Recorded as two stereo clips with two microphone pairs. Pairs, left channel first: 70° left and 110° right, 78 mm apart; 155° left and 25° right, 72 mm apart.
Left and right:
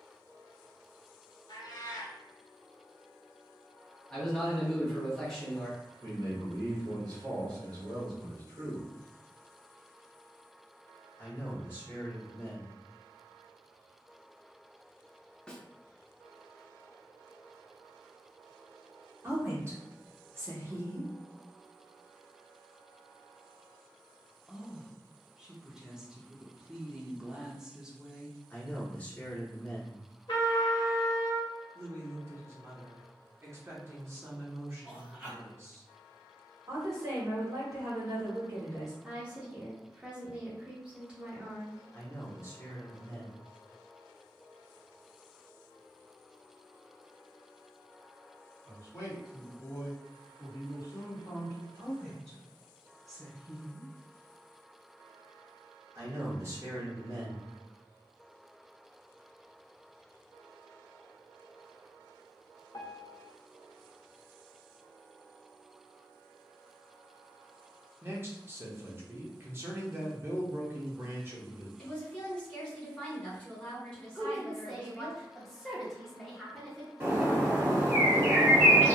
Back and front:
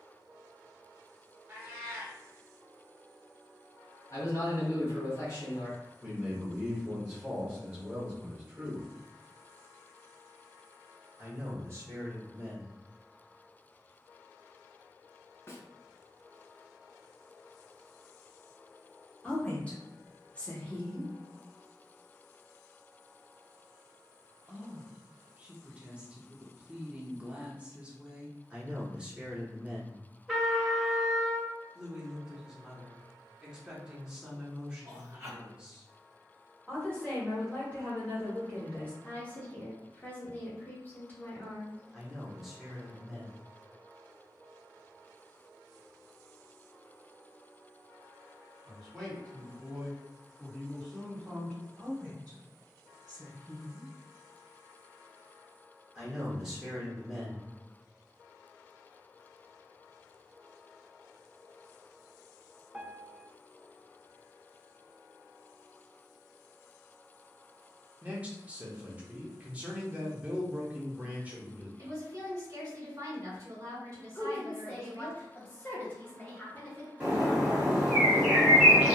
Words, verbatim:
I was not in the mood for reflection or... We may believe what is false as well as what is true. I know the spirit of men. I'll wait, said he. Oh, she protested with a pleading glance his way. I know the spirit of men. Louis looked at his mother, expecting some emotion out of this. All the same, I would like to have another look at it. I sit here. Presently it creeps into my arm. I know the spirit of men. Let us wait, boy, for he will soon come. I'll wait, said he. I know the spirit of men. Next, said Flinchby, concerning that bill-broken branch of blue. It was a feeling scarcely defined enough to allow her to decide whether it was what absurdities may happen if it...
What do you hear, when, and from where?
1.5 s a cat meowing: 35° left, 1.2 m
4.1 s a man speaking: 155° left, 1.7 m
6.0 s a man speaking: 95° right, 1.1 m
11.2 s a man speaking: 10° left, 1.6 m
15.5 s a snare drum: 135° left, 0.5 m
19.2 s a woman speaking: 145° right, 1.1 m
24.5 s a woman speaking: 50° right, 0.7 m
28.5 s a man speaking: 25° left, 0.9 m
30.3 s a trumpet: 60° left, 1.1 m
31.8 s a woman speaking: 95° right, 1.0 m
34.9 s a man speaking: 30° right, 1.3 m
36.7 s a woman speaking: 140° right, 1.2 m
39.0 s a woman speaking: 175° right, 1.0 m
41.9 s a man speaking: 60° left, 1.2 m
48.6 s a man speaking: 70° left, 1.7 m
51.8 s a woman speaking: 5° right, 1.8 m
56.0 s a man speaking: 100° right, 1.5 m
62.7 s a piano: 45° left, 0.6 m
68.0 s a man speaking: 80° right, 0.8 m
71.8 s a woman speaking: 10° right, 1.8 m
74.2 s a woman speaking: 145° left, 0.7 m
77.0 s a bird: 85° right, 1.5 m